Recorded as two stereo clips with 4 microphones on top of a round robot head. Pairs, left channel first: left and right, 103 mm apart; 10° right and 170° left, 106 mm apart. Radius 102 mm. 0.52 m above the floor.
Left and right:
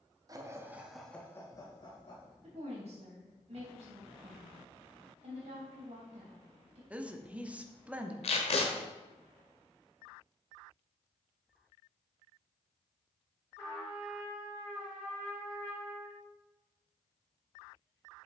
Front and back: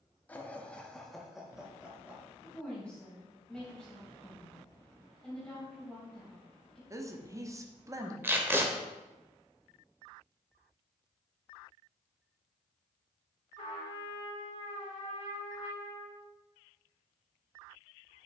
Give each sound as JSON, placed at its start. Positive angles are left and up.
{"t": 0.3, "sound": "laughter", "azimuth_deg": -75, "distance_m": 1.5}
{"t": 2.4, "sound": "a woman speaking", "azimuth_deg": -90, "distance_m": 3.5}
{"t": 6.9, "sound": "a woman speaking", "azimuth_deg": -160, "distance_m": 1.0}
{"t": 8.2, "sound": "tape being pulled", "azimuth_deg": 100, "distance_m": 1.2}
{"t": 13.6, "sound": "a trumpet", "azimuth_deg": 25, "distance_m": 2.0}